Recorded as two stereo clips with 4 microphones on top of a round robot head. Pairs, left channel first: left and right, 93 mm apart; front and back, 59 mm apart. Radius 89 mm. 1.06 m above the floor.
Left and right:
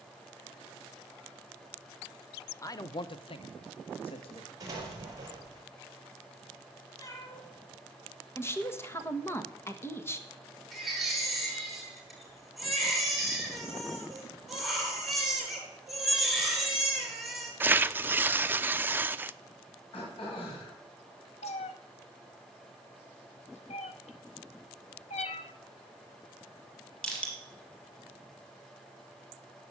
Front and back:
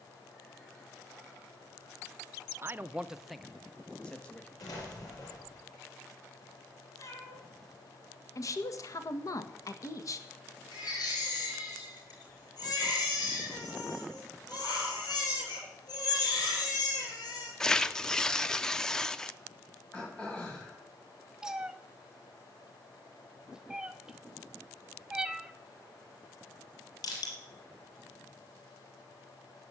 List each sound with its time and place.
2.6 s a man speaking: 140° left, 0.7 m; by 4.7 s 70° left, 2 m
4.6 s an explosion: 40° right, 5 m
7.0 s a cat meowing: 35° left, 3.5 m
8.3 s a woman speaking: 30° left, 1.6 m
10.7 s a baby crying: straight ahead, 8.5 m
17.6 s tearing paper: 65° right, 0.7 m
19.9 s throat clearing: 70° left, 7.5 m
21.4 s a cat meowing: 100° left, 0.7 m
27.0 s crushing: 10° left, 4 m